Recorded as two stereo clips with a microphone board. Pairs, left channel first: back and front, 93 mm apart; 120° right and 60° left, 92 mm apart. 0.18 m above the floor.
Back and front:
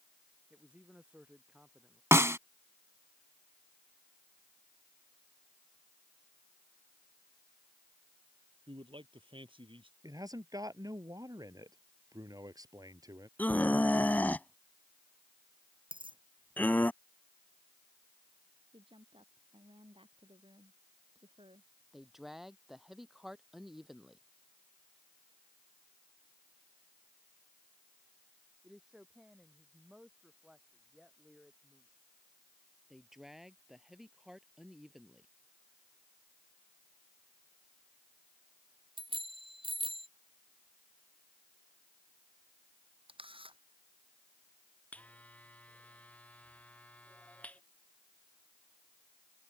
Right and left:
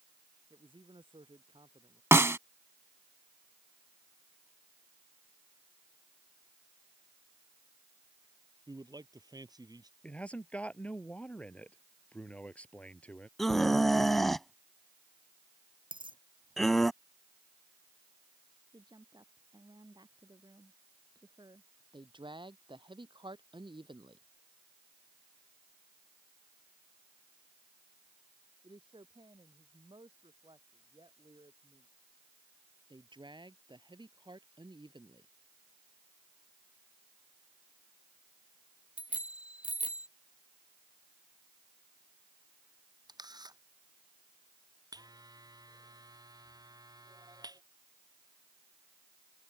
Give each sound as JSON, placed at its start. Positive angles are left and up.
{"t": 0.5, "sound": "a man speaking", "azimuth_deg": 80}
{"t": 2.1, "sound": "a snare drum", "azimuth_deg": 30}
{"t": 8.7, "sound": "a man speaking", "azimuth_deg": 15}
{"t": 10.0, "sound": "a man speaking", "azimuth_deg": -45}
{"t": 13.4, "sound": "a scream", "azimuth_deg": 155}
{"t": 15.9, "sound": "a dropped coin", "azimuth_deg": 30}
{"t": 18.7, "sound": "a woman speaking", "azimuth_deg": 20}
{"t": 21.9, "sound": "a woman speaking", "azimuth_deg": 85}
{"t": 28.6, "sound": "a woman speaking", "azimuth_deg": 85}
{"t": 32.9, "sound": "a woman speaking", "azimuth_deg": 85}
{"t": 39.0, "sound": "a bicycle bell", "azimuth_deg": -15}
{"t": 43.1, "sound": "a camera shutter", "azimuth_deg": 20}
{"t": 44.9, "sound": "a buzzer", "azimuth_deg": 105}